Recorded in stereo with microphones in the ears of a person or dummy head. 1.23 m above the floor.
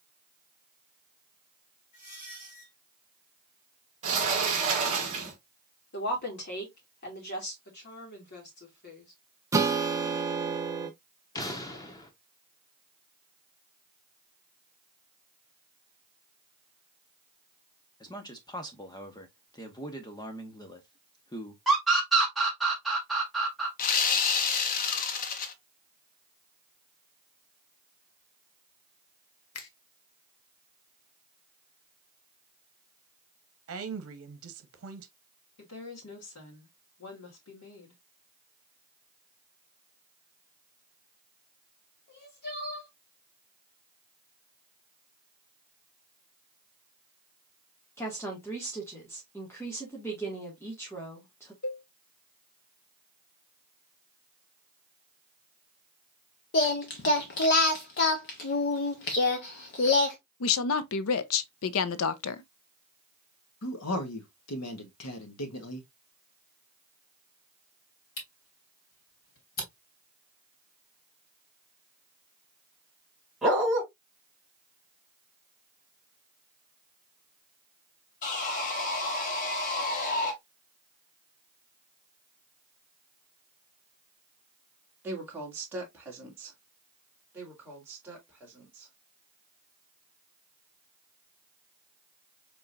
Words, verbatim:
The whop and take, and the just... A charm in festive face. As much as possible, however, they avoided alarming Lilith, who... angry and disappointed. If there is no sun, one must be made. Please don't! Cast on three stitches. Increase at the beginning of each row till... We shall not be rich, began the doctor. Who are you? Demanded Tad indignantly. They were called steppe peasants. They were called steppe peasants.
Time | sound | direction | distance
1.9 | a squeak | 35° left (ahead or behind) | 1.9 m
4.0 | a sliding door | 40° right (ahead or behind) | 1.8 m
5.9 | a woman speaking | 50° left (ahead or behind) | 2.5 m
7.7 | a woman speaking | 50° left (ahead or behind) | 2.5 m
9.5 | a guitar | 20° right (ahead or behind) | 0.6 m
11.3 | an explosion | 25° left (ahead or behind) | 0.9 m
18.0 | a man speaking | 15° left (ahead or behind) | 1.0 m
21.7 | a scream | 5° right (ahead or behind) | 1.1 m
23.8 | sawing | 50° left (ahead or behind) | 0.8 m
29.6 | a finger snap | 70° left (ahead or behind) | 0.9 m
33.7 | a woman speaking | 70° right (ahead or behind) | 1.0 m
35.6 | a woman speaking | 80° left | 2 m
42.1 | crying | 50° left (ahead or behind) | 2 m
48.0 | a woman speaking | 10° left (ahead or behind) | 1.9 m
51.6 | a cowbell | 80° left | 2.5 m
56.5 | singing | 50° left (ahead or behind) | 0.7 m
60.4 | a woman speaking | 80° left | 0.6 m
63.6 | a man speaking | 75° left (ahead or behind) | 1.3 m
68.2 | a camera shutter | 65° left (ahead or behind) | 3 m
73.4 | a dog barking | centre (ahead or behind) | 2.5 m
78.2 | sawing | 50° left (ahead or behind) | 1.4 m
85.0 | a woman speaking | 15° right (ahead or behind) | 2.5 m
87.3 | a woman speaking | 15° right (ahead or behind) | 2.5 m